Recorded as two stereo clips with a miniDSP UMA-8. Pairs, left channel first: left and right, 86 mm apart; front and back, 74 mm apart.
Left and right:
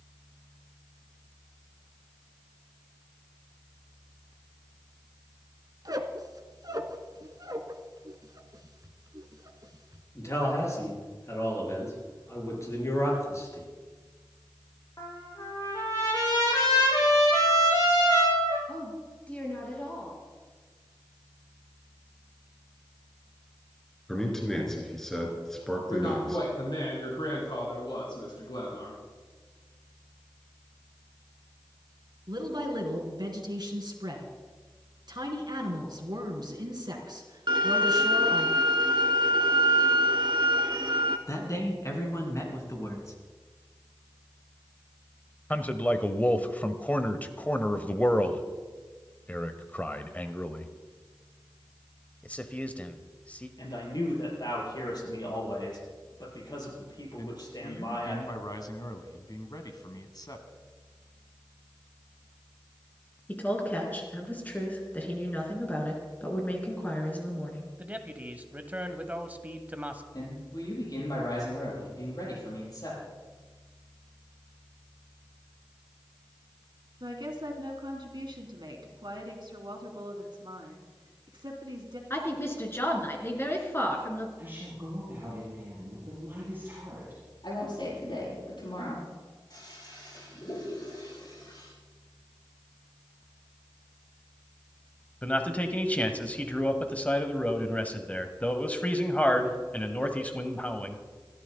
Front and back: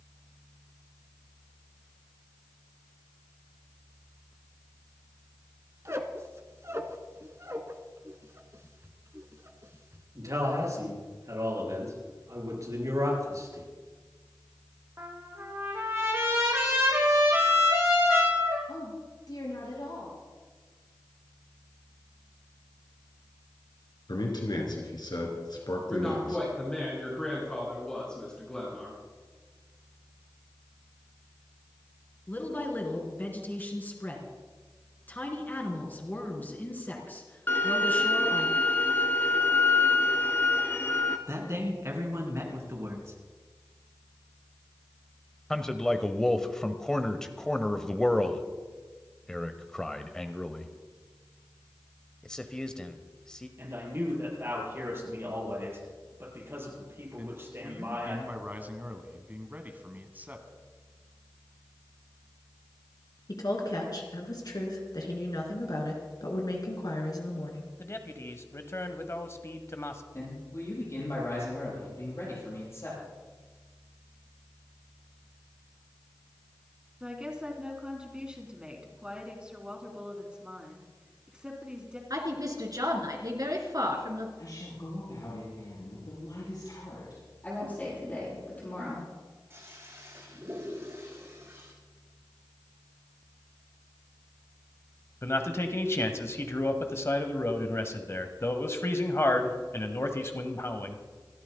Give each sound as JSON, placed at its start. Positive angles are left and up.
{"t": 5.8, "sound": "a squeak", "azimuth_deg": -130, "distance_m": 1.3}
{"t": 10.2, "sound": "a man speaking", "azimuth_deg": 140, "distance_m": 5.5}
{"t": 15.0, "sound": "a trumpet", "azimuth_deg": 125, "distance_m": 5.5}
{"t": 18.7, "sound": "a woman speaking", "azimuth_deg": 15, "distance_m": 6.0}
{"t": 24.1, "sound": "a man speaking", "azimuth_deg": 5, "distance_m": 3.5}
{"t": 25.9, "sound": "a man speaking", "azimuth_deg": 80, "distance_m": 3.5}
{"t": 32.3, "sound": "a woman speaking", "azimuth_deg": -65, "distance_m": 3.5}
{"t": 37.5, "sound": "a violin", "azimuth_deg": -65, "distance_m": 1.1}
{"t": 41.3, "sound": "a man speaking", "azimuth_deg": 135, "distance_m": 4.0}
{"t": 45.5, "sound": "a man speaking", "azimuth_deg": 70, "distance_m": 1.0}
{"t": 52.2, "sound": "a man speaking", "azimuth_deg": 60, "distance_m": 0.9}
{"t": 53.6, "sound": "a man speaking", "azimuth_deg": 125, "distance_m": 6.0}
{"t": 57.2, "sound": "a man speaking", "azimuth_deg": 120, "distance_m": 1.7}
{"t": 63.3, "sound": "a woman speaking", "azimuth_deg": 20, "distance_m": 4.0}
{"t": 67.8, "sound": "a man speaking", "azimuth_deg": -25, "distance_m": 1.4}
{"t": 70.1, "sound": "a man speaking", "azimuth_deg": 50, "distance_m": 8.0}
{"t": 77.0, "sound": "a woman speaking", "azimuth_deg": -105, "distance_m": 3.0}
{"t": 82.1, "sound": "a woman speaking", "azimuth_deg": 150, "distance_m": 3.0}
{"t": 84.4, "sound": "a woman speaking", "azimuth_deg": -25, "distance_m": 7.0}
{"t": 87.4, "sound": "a woman speaking", "azimuth_deg": 65, "distance_m": 9.0}
{"t": 89.5, "sound": "a toilet flushing", "azimuth_deg": 125, "distance_m": 8.0}
{"t": 95.2, "sound": "a man speaking", "azimuth_deg": 25, "distance_m": 1.3}